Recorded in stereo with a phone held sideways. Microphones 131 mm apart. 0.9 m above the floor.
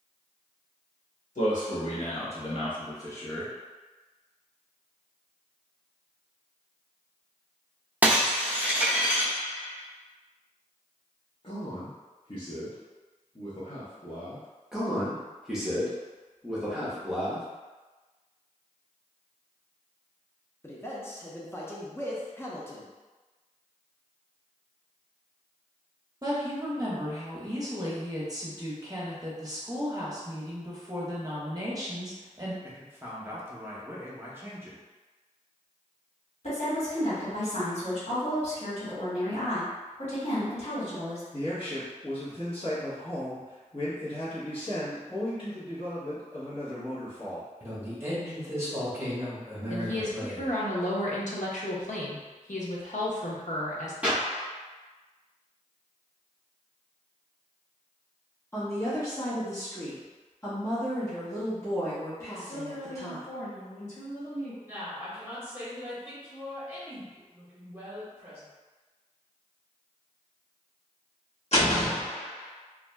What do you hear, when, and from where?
1.4 s a man speaking: 70° left (ahead or behind), 1.3 m; by 3.5 s 10° left (ahead or behind), 1.0 m
8.0 s breaking glass: 15° right (ahead or behind), 0.6 m
11.4 s a man speaking: 40° left (ahead or behind), 0.7 m
14.7 s a man speaking: 5° right (ahead or behind), 0.9 m
20.6 s a man speaking: 20° left (ahead or behind), 0.5 m
26.2 s a woman speaking: 30° right (ahead or behind), 0.9 m
32.6 s a man speaking: 15° right (ahead or behind), 0.6 m
36.4 s a woman speaking: 55° left (ahead or behind), 1.7 m
41.3 s a man speaking: 45° left (ahead or behind), 1.1 m
47.6 s a man speaking: 20° right (ahead or behind), 1.2 m
49.7 s a woman speaking: 65° left (ahead or behind), 0.7 m
54.0 s a clap: 10° right (ahead or behind), 0.8 m
58.5 s a woman speaking: 20° left (ahead or behind), 1.1 m
62.2 s a woman speaking: 65° left (ahead or behind), 1.5 m
64.7 s a woman speaking: 20° right (ahead or behind), 1.0 m
71.5 s a door slam: 55° left (ahead or behind), 1.3 m